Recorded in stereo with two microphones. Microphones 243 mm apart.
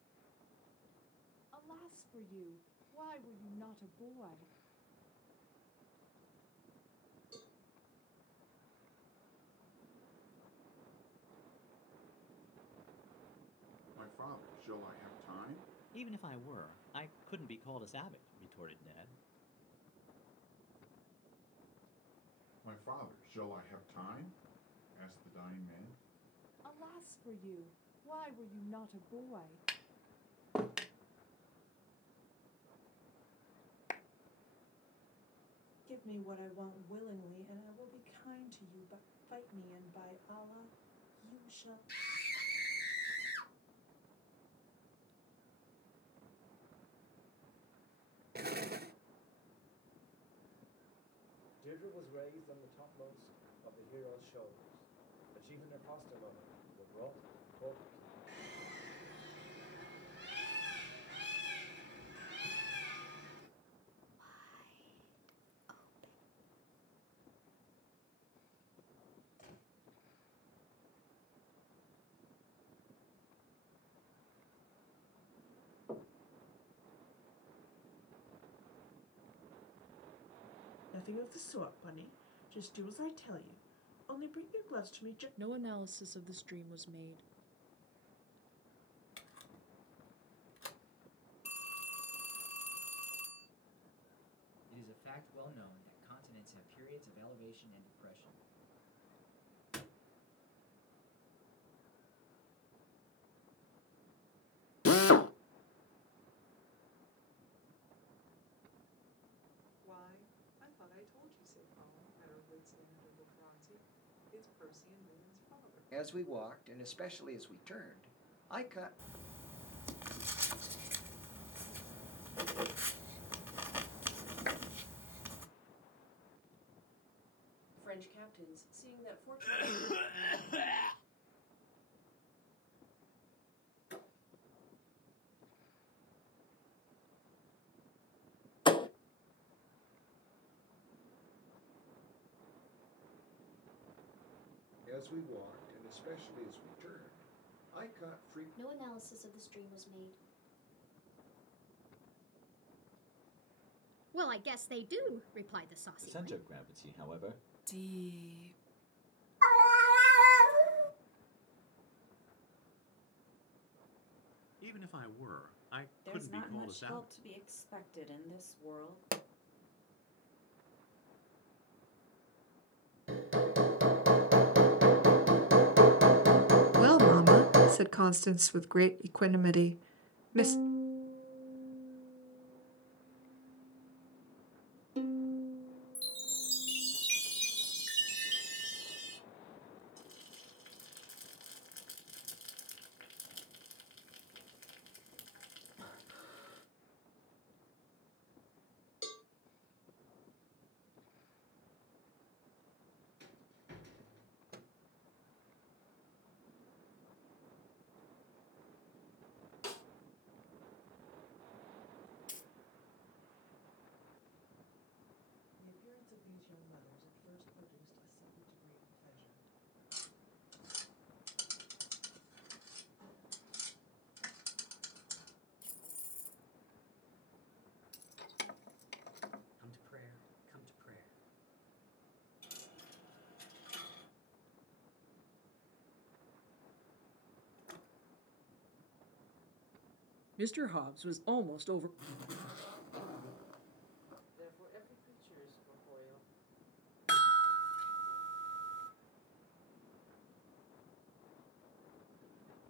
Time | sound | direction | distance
1.5 | a woman speaking | 5° left (ahead or behind) | 1.4 m
7.3 | a cowbell | 5° right (ahead or behind) | 4 m
14.0 | a man speaking | 85° right | 0.8 m
15.9 | a man speaking | 30° left (ahead or behind) | 0.6 m
22.6 | a man speaking | 50° left (ahead or behind) | 1.9 m
26.6 | a woman speaking | 5° left (ahead or behind) | 1.4 m
29.7 | tapping | 5° right (ahead or behind) | 1.1 m
33.9 | a clap | 30° left (ahead or behind) | 0.6 m
35.9 | a woman speaking | 30° left (ahead or behind) | 3.5 m
41.9 | a scream | 40° left (ahead or behind) | 3 m
48.4 | an explosion | 40° right (ahead or behind) | 0.6 m
51.6 | a man speaking | 30° left (ahead or behind) | 4 m
58.3 | a bird | 45° right (ahead or behind) | 1.9 m
64.2 | whispering | 75° right (ahead or behind) | 0.7 m
69.4 | a gunshot | 30° left (ahead or behind) | 2 m
75.9 | knocking | 5° right (ahead or behind) | 1.6 m
80.9 | a woman speaking | 70° left (ahead or behind) | 1.0 m
85.4 | a woman speaking | 50° right (ahead or behind) | 0.5 m
89.2 | a camera shutter | 55° left (ahead or behind) | 1.5 m
91.5 | a phone ringing | 25° left (ahead or behind) | 1.2 m
94.7 | a man speaking | 60° left (ahead or behind) | 1.7 m
99.7 | a door slam | 5° left (ahead or behind) | 4.5 m
104.8 | a drill | 65° left (ahead or behind) | 0.5 m
109.8 | a woman speaking | centre (ahead or behind) | 4 m
115.9 | a man speaking | 5° left (ahead or behind) | 2 m
119.0 | writing | 10° right (ahead or behind) | 1.0 m
124.5 | a clap | 45° left (ahead or behind) | 1.8 m
127.8 | a woman speaking | 40° left (ahead or behind) | 4 m
129.4 | a cough | 35° left (ahead or behind) | 0.6 m
133.9 | a thud | 45° left (ahead or behind) | 2.5 m
138.7 | a thud | 20° left (ahead or behind) | 0.6 m
144.9 | a man speaking | 45° right (ahead or behind) | 2 m
148.6 | a woman speaking | 20° left (ahead or behind) | 3.5 m
154.1 | a woman speaking | 50° right (ahead or behind) | 0.5 m
156.0 | a man speaking | 15° right (ahead or behind) | 0.8 m
157.7 | a woman speaking | centre (ahead or behind) | 1.1 m
159.4 | a scream | 50° right (ahead or behind) | 1.4 m
164.6 | a man speaking | 65° left (ahead or behind) | 0.7 m
166.1 | a woman speaking | 25° left (ahead or behind) | 1.8 m
169.1 | a pop | 35° right (ahead or behind) | 0.7 m
173.1 | hammering | 55° right (ahead or behind) | 1.1 m
176.8 | a woman speaking | 65° right (ahead or behind) | 0.7 m
180.4 | a violin | 30° right (ahead or behind) | 2 m
185.9 | a chime | 50° left (ahead or behind) | 2.5 m
190.0 | frying | 55° left (ahead or behind) | 1.6 m
195.7 | breathing | 10° right (ahead or behind) | 3 m
199.0 | a cowbell | 55° left (ahead or behind) | 1.2 m
203.2 | a rattle | 45° right (ahead or behind) | 2 m
204.5 | a microwave | 40° right (ahead or behind) | 0.5 m
209.6 | a snare drum | 10° left (ahead or behind) | 5 m
212.3 | a dropped coin | 35° left (ahead or behind) | 0.7 m
215.6 | a woman speaking | 45° left (ahead or behind) | 2.5 m
219.9 | tapping | 10° right (ahead or behind) | 3.5 m
225.6 | keys jangling | 35° left (ahead or behind) | 0.6 m
227.9 | keys jangling | 45° left (ahead or behind) | 0.7 m
229.6 | a man speaking | 60° right (ahead or behind) | 1.7 m
232.4 | a dropped coin | 35° left (ahead or behind) | 4 m
237.6 | a splash | 40° right (ahead or behind) | 1.3 m
240.4 | a woman speaking | 50° right (ahead or behind) | 0.5 m
242.0 | a zipper | 60° left (ahead or behind) | 2 m
244.3 | a man speaking | 20° left (ahead or behind) | 4.5 m
247.1 | a chime | 45° right (ahead or behind) | 2.5 m